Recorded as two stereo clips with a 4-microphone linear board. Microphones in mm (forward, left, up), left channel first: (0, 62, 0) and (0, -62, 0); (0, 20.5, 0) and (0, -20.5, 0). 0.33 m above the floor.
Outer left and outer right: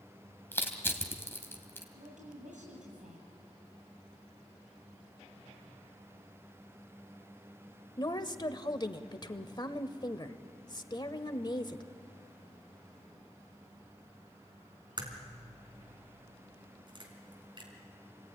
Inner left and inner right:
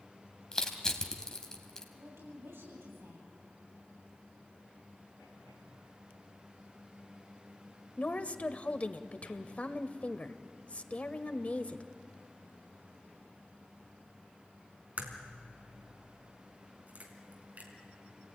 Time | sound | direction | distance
0.5 | crushing | 20° left (ahead or behind) | 2 m
1.9 | a woman speaking | 85° right | 8.5 m
8.0 | a woman speaking | 35° left (ahead or behind) | 1.1 m
15.0 | a crack | 40° right (ahead or behind) | 3.5 m